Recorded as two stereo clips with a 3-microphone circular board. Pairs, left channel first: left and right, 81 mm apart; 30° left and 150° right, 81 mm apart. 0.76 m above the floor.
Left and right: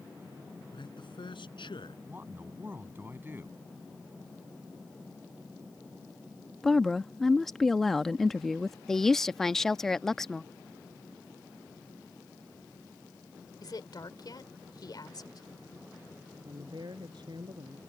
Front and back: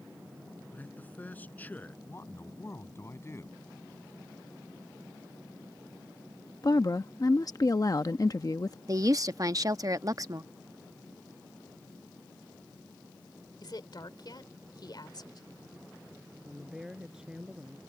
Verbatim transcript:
Make the first check. What in the world do I do? Barbara, I must be allowed an interview with... They used to find shelter at Luxmore. Is it dark yet? He asked. When the bear had shambled in,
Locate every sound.
0.7 s a man speaking: 100° left
2.1 s a man speaking: 25° right
6.6 s a woman speaking: 5° left
8.9 s a woman speaking: 175° left
13.6 s a woman speaking: 60° left
16.4 s a woman speaking: 65° right